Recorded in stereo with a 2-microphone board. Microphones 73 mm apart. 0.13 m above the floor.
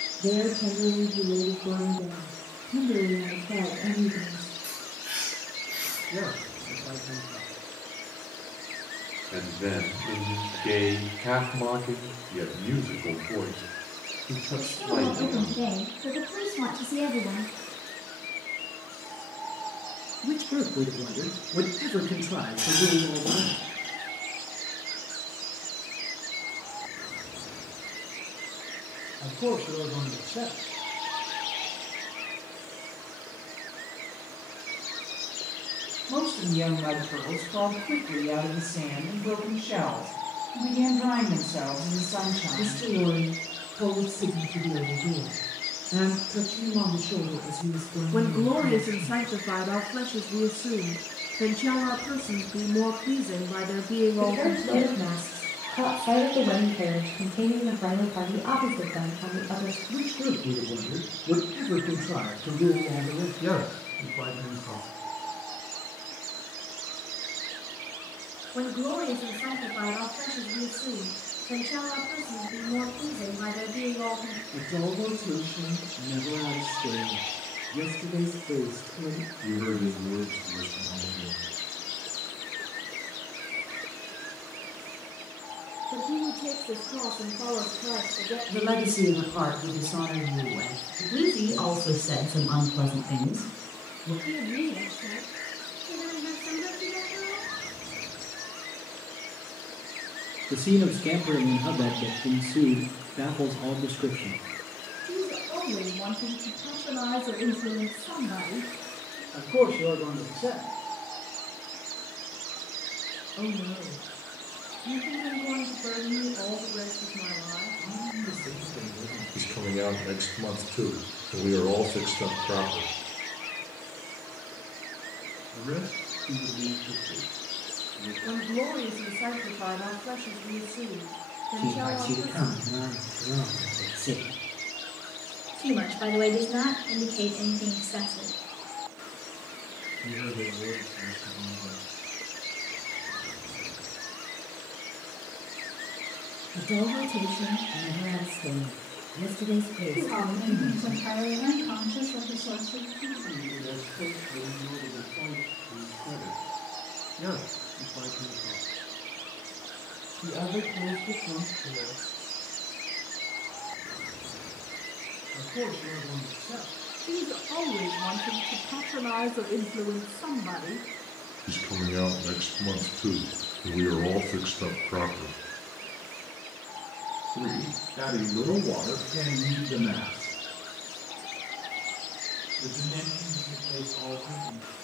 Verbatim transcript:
There tenderly he lay before him down, tenderly in the quiet uneasiness. Ja, dat lijkt me wel. And then, in his gay, half-mocking, yet musical voice, he touched my hand. It isn't gay, but the police want to see everyone. Which group, we'd have wondered, would ever contrive to rule all the land? Of course, they're all going to accept. Most of the young mud turtles crawled quickly out of the sand and broken shells and began drying themselves in the sunshine. Mister Lorry called Sidney to the other door and touching him on the shoulder as he was going. When glorious and sanctified our flesh is reassumed, then shall our persons be more pleasing by their being all complete. Masks caught sight of the wedding carriage containing the bridal party opposite them on the other side. Which group, we have wondered, would ever contrive to rule all the way? Yeah, replied Moonfall. When glorious and sanctified our flesh is reassumed, then shall our persons be more pleasing by their being all complete. It's all those Lucian, never out of scale. Yesterday's face clean. You heard his words, Lucian Halloween. But he who takes this cross and follows Christ forgets the legacy of a heart will dishonor you way. Lizzie also said some unpleasant things. What do you mean, I said? Can I have some left after all? The scene of scampering and hubbub that ensued baffles all description. She's always wanting to patronize or influence somebody. Of course you're going to accept. Oh no. Do you think I'm going to burden you all the rest of my life? I'm the same thing. He's coming out next month too, and we are all fixed up properly. The rest he will leave to see. When glorious and sanctified our flesh is reassumed, then shall our persons... Too much, by the way, does not indicate anything excessive. You heard the words, Mister Moonfall. A dull rotation, never out of scale. Yesterday's place. He's entirely unconscious of the source of truth. That's quickly notable point to credit. Yes. The other closed the front door. Of course, you're going to accept. He's always wanting to patronize or influence somebody. He's coming out next month too, and we are all fixed up properly. Three, add a little water and leave the mass. The dimensions of the place all complete.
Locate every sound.
0.2 s a woman speaking: 35° right (ahead or behind), 2.5 m
4.6 s a bird: 20° right (ahead or behind), 1.9 m
6.1 s a man speaking: 35° right (ahead or behind), 2 m
9.3 s a man speaking: 10° right (ahead or behind), 2 m
14.6 s a woman speaking: 15° left (ahead or behind), 3 m
20.2 s a man speaking: 45° right (ahead or behind), 1.5 m
22.6 s a rattle: 20° right (ahead or behind), 1.9 m
29.2 s a man speaking: 25° right (ahead or behind), 2 m
36.1 s a woman speaking: 10° right (ahead or behind), 2.5 m
42.6 s a woman speaking: centre (ahead or behind), 1.7 m
48.1 s a woman speaking: 25° left (ahead or behind), 1.9 m
54.2 s a woman speaking: 30° right (ahead or behind), 2.5 m
59.9 s a man speaking: 25° right (ahead or behind), 2 m
63.4 s a man speaking: 15° left (ahead or behind), 1.4 m
68.5 s a woman speaking: 15° left (ahead or behind), 2 m
74.5 s a woman speaking: 35° right (ahead or behind), 2.5 m
79.4 s a man speaking: 30° right (ahead or behind), 1.7 m
85.9 s a woman speaking: 15° left (ahead or behind), 3.5 m
88.5 s a woman speaking: 20° right (ahead or behind), 1.6 m
91.0 s a woman speaking: 20° left (ahead or behind), 1.3 m
94.2 s a woman speaking: 25° left (ahead or behind), 1.8 m
100.5 s a man speaking: 25° right (ahead or behind), 1.9 m
105.0 s a woman speaking: 45° right (ahead or behind), 2 m
109.3 s a man speaking: 25° right (ahead or behind), 3.5 m
113.4 s a woman speaking: 20° right (ahead or behind), 1.2 m
117.8 s a man speaking: 30° right (ahead or behind), 4 m
119.3 s a man speaking: 45° right (ahead or behind), 1.6 m
125.5 s a man speaking: 25° right (ahead or behind), 1.1 m
128.2 s a woman speaking: 25° right (ahead or behind), 2 m
131.6 s a man speaking: 40° right (ahead or behind), 3 m
135.6 s a woman speaking: 5° left (ahead or behind), 1.7 m
140.0 s a man speaking: 25° left (ahead or behind), 1.5 m
146.5 s a woman speaking: 40° right (ahead or behind), 1.7 m
149.9 s a woman speaking: 65° right (ahead or behind), 4 m
152.9 s a man speaking: 15° right (ahead or behind), 3 m
157.2 s a man speaking: 20° right (ahead or behind), 1.2 m
160.2 s a woman speaking: 20° left (ahead or behind), 1.7 m
165.3 s a man speaking: 20° right (ahead or behind), 1.6 m
167.0 s a woman speaking: 25° right (ahead or behind), 1.1 m
171.5 s a man speaking: 20° right (ahead or behind), 1.2 m
177.3 s a man speaking: 70° right (ahead or behind), 3 m
182.6 s a man speaking: 70° right (ahead or behind), 4 m